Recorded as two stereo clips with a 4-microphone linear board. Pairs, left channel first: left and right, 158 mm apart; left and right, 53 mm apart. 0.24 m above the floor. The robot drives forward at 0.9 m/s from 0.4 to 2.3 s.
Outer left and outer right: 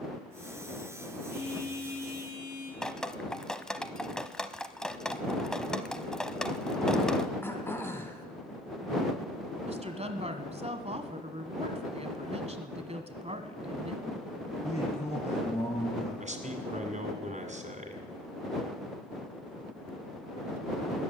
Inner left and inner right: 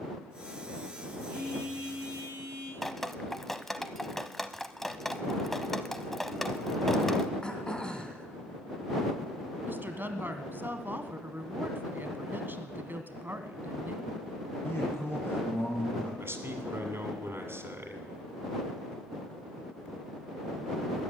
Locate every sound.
1.3 s a phone buzzing: 15° right (ahead or behind), 7 m
2.8 s dripping: 5° left (ahead or behind), 0.7 m
7.4 s throat clearing: 15° left (ahead or behind), 1.5 m
9.7 s a woman speaking: 45° right (ahead or behind), 1.5 m
14.6 s a man speaking: 45° left (ahead or behind), 3.5 m
16.2 s a man speaking: 50° right (ahead or behind), 2.5 m